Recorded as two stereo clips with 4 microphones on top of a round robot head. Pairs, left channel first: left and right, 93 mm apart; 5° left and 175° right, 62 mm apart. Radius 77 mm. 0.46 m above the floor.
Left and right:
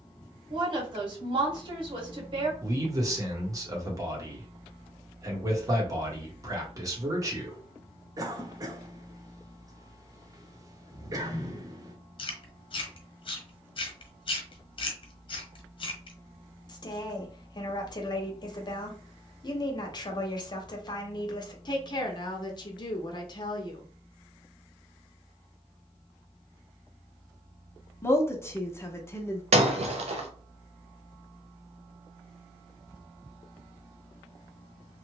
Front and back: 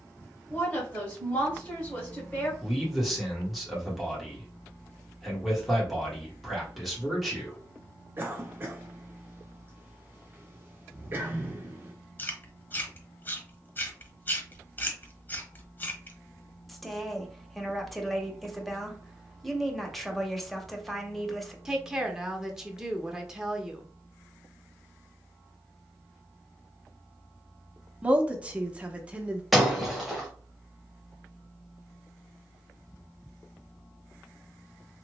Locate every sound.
0.5 s a woman speaking: 65° right, 2 m
2.6 s a man speaking: 90° right, 1.5 m
8.2 s a cough: 130° right, 1.3 m
12.2 s chewing: 60° left, 1.0 m
16.7 s a woman speaking: 90° left, 1.2 m
21.6 s a woman speaking: 105° left, 1.0 m
28.0 s a woman speaking: 130° left, 1.0 m
29.5 s breaking glass: 90° right, 0.7 m